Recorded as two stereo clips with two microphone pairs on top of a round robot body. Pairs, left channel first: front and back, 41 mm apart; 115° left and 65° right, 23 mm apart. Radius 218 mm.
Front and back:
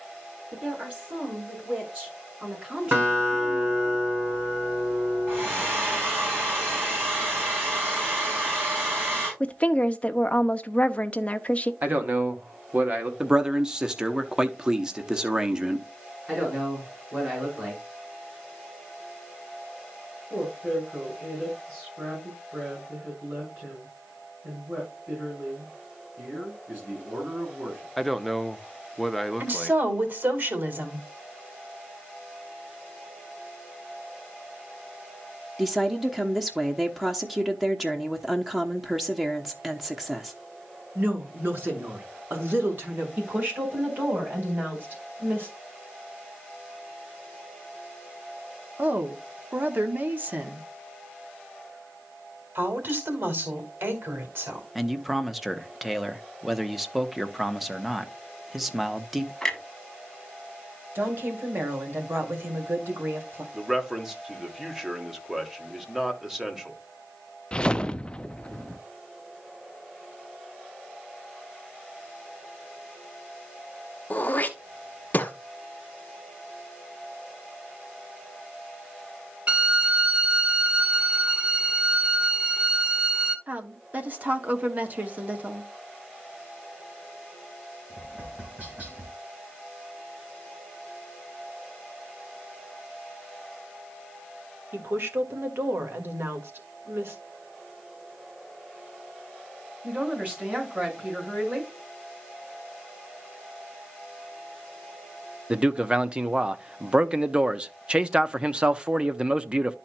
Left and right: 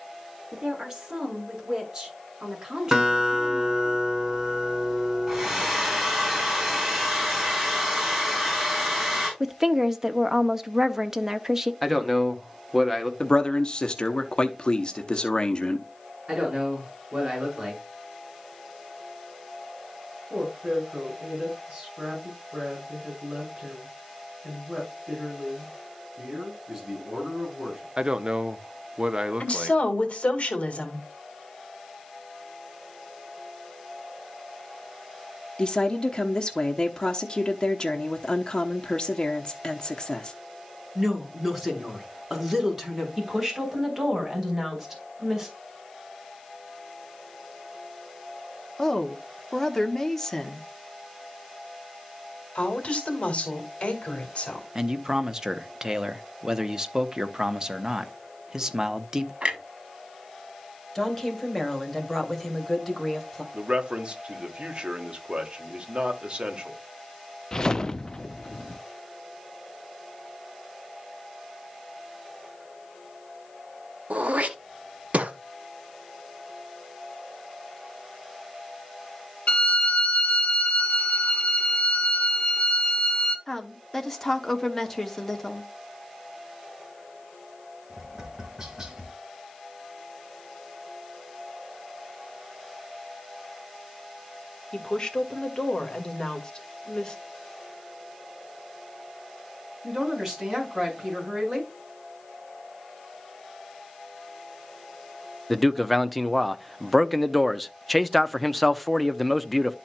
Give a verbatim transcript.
But there are some with which, on the contrary... with fingers that were almost reverent in their appreciation. I don't know what I look... The brother and sister were quite pleased at this arrangement. I don't know what I look like. Poor Pharaoh ate up the scrappy bread that had left him and wept bitterly. Here is the order of worship. I don't know what I look and like. And so with socialism. Deciding to come this way, they prosecuted their journey with uncommon perseverance and success. No, no, senor. A little turn of... He pushed open the door and announced, Miss... Oh, Brother Mason. How does the muscle anchor itself? And you promised her, Taylor, whether you spoke your promise or not. His smile deep... Don came from Maryland and brought with him a good degree of pluck. The reference to the future in this question is not essential. Come, let us talk over matters a little. He pushed open the door and announced, Miss... You don't understand, cried Peter hurriedly. The Duke of Valentinois broke in the doors, chased out for himself forty of the most beautiful...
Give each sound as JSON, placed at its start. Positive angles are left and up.
{"t": 0.5, "sound": "a woman speaking", "azimuth_deg": -125, "distance_m": 6.5}
{"t": 2.9, "sound": "a guitar", "azimuth_deg": -135, "distance_m": 6.0}
{"t": 5.3, "sound": "a hair dryer", "azimuth_deg": -135, "distance_m": 6.5}
{"t": 9.4, "sound": "a woman speaking", "azimuth_deg": -10, "distance_m": 1.1}
{"t": 11.8, "sound": "a man speaking", "azimuth_deg": -145, "distance_m": 2.0}
{"t": 13.2, "sound": "a man speaking", "azimuth_deg": 115, "distance_m": 1.1}
{"t": 16.3, "sound": "a man speaking", "azimuth_deg": -120, "distance_m": 6.0}
{"t": 20.3, "sound": "a woman speaking", "azimuth_deg": -135, "distance_m": 6.5}
{"t": 26.2, "sound": "a man speaking", "azimuth_deg": -135, "distance_m": 7.0}
{"t": 28.0, "sound": "a man speaking", "azimuth_deg": -85, "distance_m": 1.1}
{"t": 29.4, "sound": "a woman speaking", "azimuth_deg": 150, "distance_m": 2.5}
{"t": 35.6, "sound": "a woman speaking", "azimuth_deg": 95, "distance_m": 1.2}
{"t": 41.0, "sound": "a woman speaking", "azimuth_deg": -140, "distance_m": 4.5}
{"t": 43.2, "sound": "a woman speaking", "azimuth_deg": -135, "distance_m": 4.5}
{"t": 48.8, "sound": "a woman speaking", "azimuth_deg": -165, "distance_m": 1.4}
{"t": 52.5, "sound": "a woman speaking", "azimuth_deg": 155, "distance_m": 2.5}
{"t": 54.8, "sound": "a man speaking", "azimuth_deg": -85, "distance_m": 1.2}
{"t": 59.4, "sound": "a clunk", "azimuth_deg": -75, "distance_m": 2.0}
{"t": 61.0, "sound": "a woman speaking", "azimuth_deg": -155, "distance_m": 2.5}
{"t": 63.5, "sound": "a man speaking", "azimuth_deg": -100, "distance_m": 1.9}
{"t": 67.5, "sound": "a whoosh", "azimuth_deg": 60, "distance_m": 0.6}
{"t": 74.1, "sound": "throat clearing", "azimuth_deg": -50, "distance_m": 0.9}
{"t": 79.5, "sound": "a violin", "azimuth_deg": 130, "distance_m": 1.5}
{"t": 83.5, "sound": "a woman speaking", "azimuth_deg": -165, "distance_m": 1.7}
{"t": 87.9, "sound": "tapping", "azimuth_deg": -125, "distance_m": 2.5}
{"t": 94.7, "sound": "a woman speaking", "azimuth_deg": 175, "distance_m": 2.0}
{"t": 99.8, "sound": "a man speaking", "azimuth_deg": -130, "distance_m": 5.5}
{"t": 105.5, "sound": "a man speaking", "azimuth_deg": -140, "distance_m": 0.9}